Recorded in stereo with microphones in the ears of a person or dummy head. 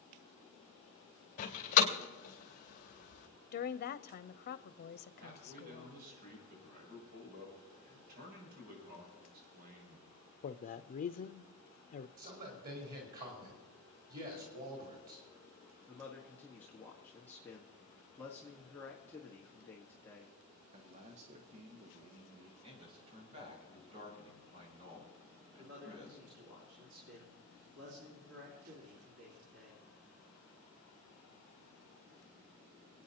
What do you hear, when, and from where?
1.4 s a door slam: 40° left (ahead or behind), 2.5 m
3.5 s a woman speaking: 55° left (ahead or behind), 0.7 m
5.2 s a man speaking: 55° right (ahead or behind), 6.5 m
10.4 s a man speaking: 45° left (ahead or behind), 0.5 m
12.2 s a man speaking: 50° right (ahead or behind), 4.5 m
15.9 s a man speaking: 10° left (ahead or behind), 1.4 m
20.7 s a man speaking: 40° right (ahead or behind), 1.6 m
22.6 s a man speaking: 35° right (ahead or behind), 6 m
25.6 s a man speaking: 75° right (ahead or behind), 3.5 m